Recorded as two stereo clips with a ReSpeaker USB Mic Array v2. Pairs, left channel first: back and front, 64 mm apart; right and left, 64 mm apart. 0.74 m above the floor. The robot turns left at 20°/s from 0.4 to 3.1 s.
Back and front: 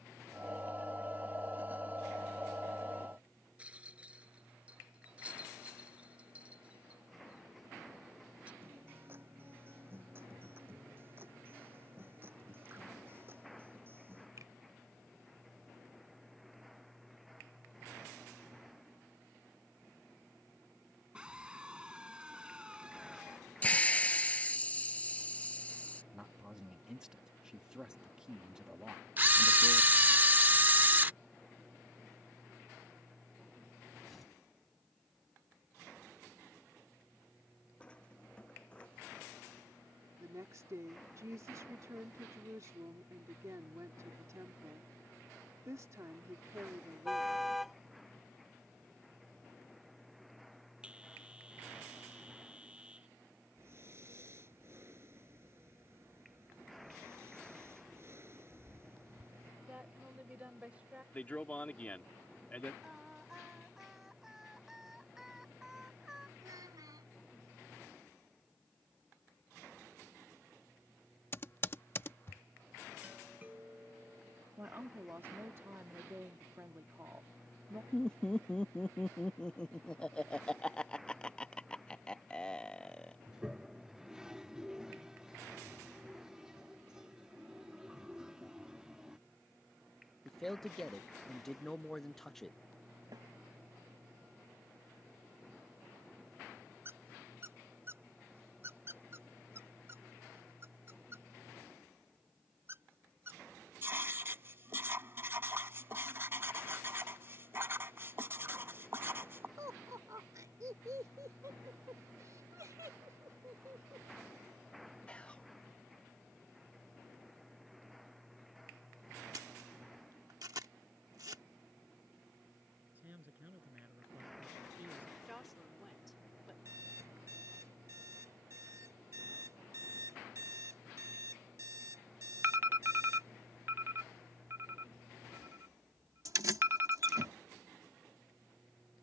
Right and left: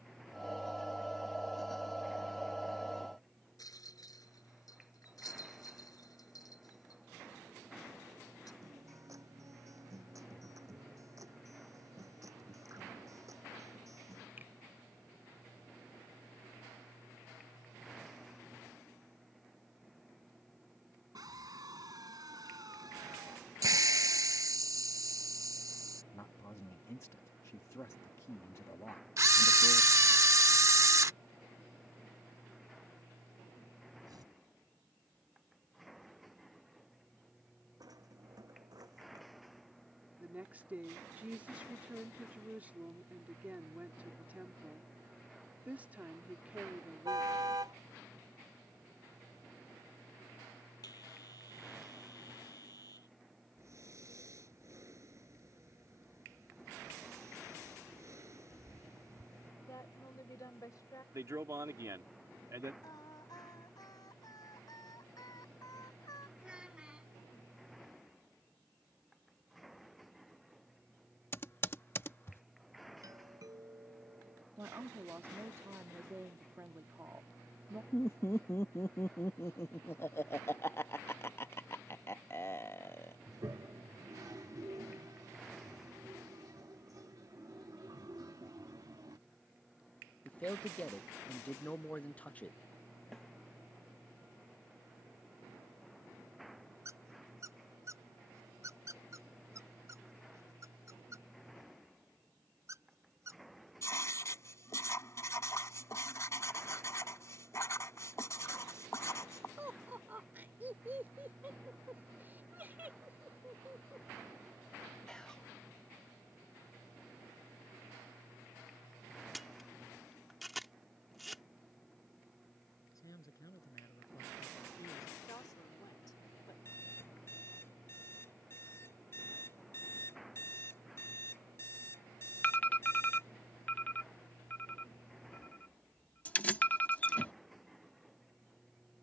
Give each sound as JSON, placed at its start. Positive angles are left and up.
{"t": 3.6, "sound": "a rattle", "azimuth_deg": -70}
{"t": 8.6, "sound": "a guitar", "azimuth_deg": 55}
{"t": 14.4, "sound": "a finger snap", "azimuth_deg": 30}
{"t": 21.1, "sound": "a scream", "azimuth_deg": 75}
{"t": 23.6, "sound": "a hiss", "azimuth_deg": 115}
{"t": 26.1, "sound": "a man speaking", "azimuth_deg": -70}
{"t": 29.2, "sound": "a camera shutter", "azimuth_deg": 60}
{"t": 34.1, "sound": "tearing paper", "azimuth_deg": 95}
{"t": 37.8, "sound": "a drawer", "azimuth_deg": 110}
{"t": 40.2, "sound": "a woman speaking", "azimuth_deg": 30}
{"t": 47.0, "sound": "a car horn", "azimuth_deg": 90}
{"t": 50.8, "sound": "a bell", "azimuth_deg": -70}
{"t": 53.6, "sound": "breathing", "azimuth_deg": 50}
{"t": 59.6, "sound": "a woman speaking", "azimuth_deg": -65}
{"t": 61.1, "sound": "a man speaking", "azimuth_deg": 115}
{"t": 62.8, "sound": "singing", "azimuth_deg": -80}
{"t": 66.4, "sound": "a child speaking", "azimuth_deg": 15}
{"t": 71.3, "sound": "typing on a keyboard", "azimuth_deg": -135}
{"t": 73.0, "sound": "a doorbell", "azimuth_deg": 70}
{"t": 74.6, "sound": "a woman speaking", "azimuth_deg": 45}
{"t": 77.9, "sound": "laughter", "azimuth_deg": -110}
{"t": 83.3, "sound": "a toilet flushing", "azimuth_deg": 80}
{"t": 90.2, "sound": "a man speaking", "azimuth_deg": -100}
{"t": 93.1, "sound": "a snare drum", "azimuth_deg": 0}
{"t": 96.8, "sound": "a squeak", "azimuth_deg": 50}
{"t": 103.8, "sound": "writing", "azimuth_deg": -50}
{"t": 109.6, "sound": "laughter", "azimuth_deg": 30}
{"t": 115.1, "sound": "whispering", "azimuth_deg": -150}
{"t": 119.3, "sound": "a camera shutter", "azimuth_deg": 0}
{"t": 123.0, "sound": "a man speaking", "azimuth_deg": -60}
{"t": 125.2, "sound": "a woman speaking", "azimuth_deg": -90}
{"t": 126.7, "sound": "an alarm clock", "azimuth_deg": -40}
{"t": 132.4, "sound": "an alarm", "azimuth_deg": -35}
{"t": 136.2, "sound": "keys jangling", "azimuth_deg": -25}